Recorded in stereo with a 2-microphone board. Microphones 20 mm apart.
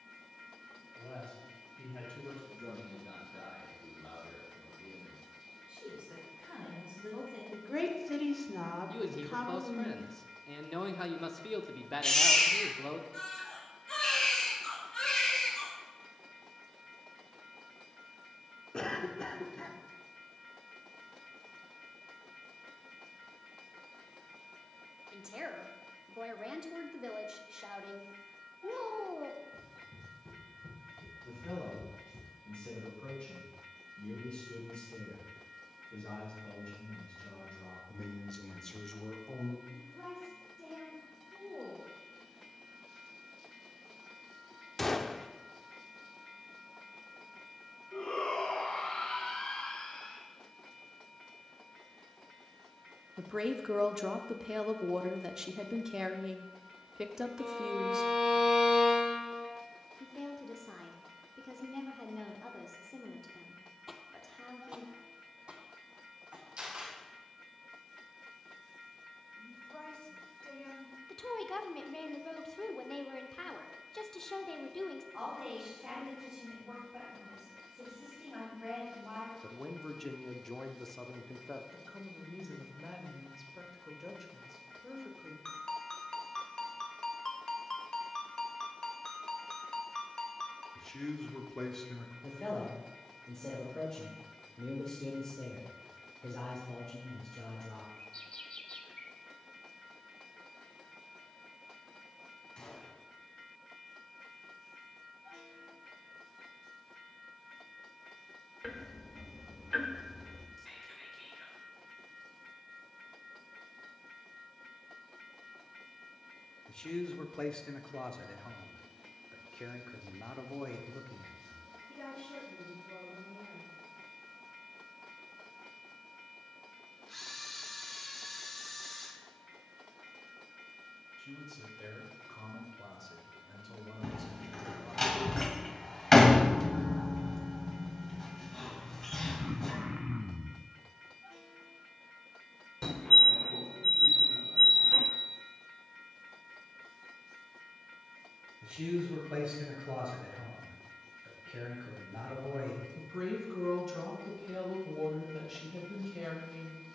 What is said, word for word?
Alas, he had too much. The drumming had not died, it grew louder, more vehement. She's the cunningest little thing. The great city snob. You and he were close friends, and knowing how you must feel to be batted out, he was low. In terror, the boy ran toward the village, shouting, "No!" The fellow, instead of approaching, merely stood and stared, his eyes bulging and his jaw dropped. Mayne's answers were only, "You press damn fool!" The brave girl dropped the pail of water that she had been carrying, picked up the fuse. He failed to decide, because he never had known others similar to them. But how he... Christ damn... The Tory government ran the road through when they were in power, just to show they were doing... All day she sat in the kitchen and worked buttonholes, subsisting on bread and water. But when Virginia joined the Southern Confederate, there comes a reason of Matt and Meade's practical judgments perfectly. The shoes were placed in a... The fellow, instead of approaching, merely stood and stared, his eyes bulging and his jaw dropped. The shoes were placed in a closet at home, but Karen could not avoid looking at them. He died shortly before eleven a.m. She would sit there, calm and placid, until one of us entered the closet. The shoes were placed in a closet at home, but Karen could not avoid... The brave girl dropped the pail of water that she had been carrying.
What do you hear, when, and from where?
1.0 s a man speaking: 65° left (ahead or behind), 3.5 m
2.5 s a man speaking: 70° left (ahead or behind), 4.5 m
5.7 s a woman speaking: 75° right (ahead or behind), 4.5 m
7.5 s a woman speaking: centre (ahead or behind), 1.1 m
8.9 s a man speaking: 10° left (ahead or behind), 0.7 m
12.0 s a baby crying: 35° left (ahead or behind), 3 m
18.7 s a cough: 35° left (ahead or behind), 1.0 m
25.1 s a woman speaking: 35° right (ahead or behind), 0.9 m
29.5 s running footsteps: 75° right (ahead or behind), 4.5 m; by 32.2 s 80° right, 4.5 m
31.2 s a man speaking: 65° left (ahead or behind), 4.5 m
37.9 s a man speaking: 20° left (ahead or behind), 1.3 m
39.7 s a woman speaking: 30° right (ahead or behind), 1.7 m
44.8 s a gunshot: 15° left (ahead or behind), 0.5 m
47.9 s a shout: 70° left (ahead or behind), 3.5 m
53.2 s a woman speaking: 30° right (ahead or behind), 0.7 m
57.4 s a violin: 55° right (ahead or behind), 5 m
60.0 s a woman speaking: 5° left (ahead or behind), 0.9 m
63.9 s footsteps: 10° right (ahead or behind), 0.8 m; by 66.5 s 70° right (ahead or behind), 2.0 m
66.6 s a camera shutter: 70° right (ahead or behind), 3.5 m
69.4 s a woman speaking: 55° left (ahead or behind), 2.5 m
71.1 s a woman speaking: 20° left (ahead or behind), 1.0 m
75.1 s a woman speaking: 35° right (ahead or behind), 3 m
79.4 s a man speaking: 10° left (ahead or behind), 0.7 m
81.7 s a woman speaking: 10° right (ahead or behind), 1.5 m
85.5 s a ringtone: 35° left (ahead or behind), 1.5 m
90.8 s a man speaking: 15° left (ahead or behind), 1.0 m
92.2 s a man speaking: 30° left (ahead or behind), 1.6 m
98.0 s a bird: 60° left (ahead or behind), 0.8 m
102.6 s a gunshot: 50° left (ahead or behind), 2.5 m
108.6 s ticking: 5° right (ahead or behind), 1.2 m
110.6 s whispering: 5° left (ahead or behind), 1.9 m
116.7 s a man speaking: 35° left (ahead or behind), 0.8 m
121.9 s a woman speaking: 55° left (ahead or behind), 5 m
127.1 s a camera shutter: 10° left (ahead or behind), 1.5 m
131.2 s a man speaking: 5° left (ahead or behind), 2 m
134.0 s a door slam: 20° left (ahead or behind), 2 m
139.4 s throat clearing: 65° right (ahead or behind), 0.8 m
142.8 s a fire alarm: 35° left (ahead or behind), 3.5 m
148.6 s a man speaking: 65° right (ahead or behind), 3 m
152.9 s a woman speaking: 10° right (ahead or behind), 2.5 m